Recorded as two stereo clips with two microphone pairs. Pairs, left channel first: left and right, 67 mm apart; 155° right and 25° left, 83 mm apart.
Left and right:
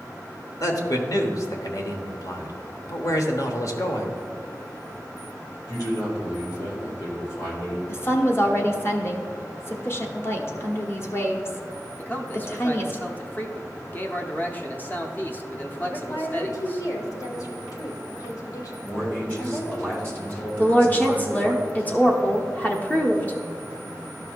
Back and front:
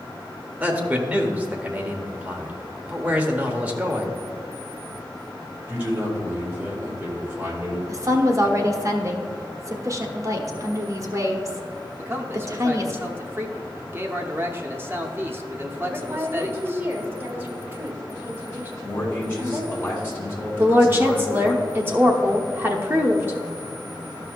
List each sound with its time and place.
0.6 s a man speaking: 95° left, 1.1 m
5.7 s a man speaking: 90° left, 2 m
7.9 s a woman speaking: 60° left, 1.1 m
12.0 s a man speaking: 60° left, 0.8 m
15.8 s a woman speaking: 85° left, 1.3 m
18.8 s a man speaking: 150° left, 3 m
20.6 s a woman speaking: 65° left, 1.0 m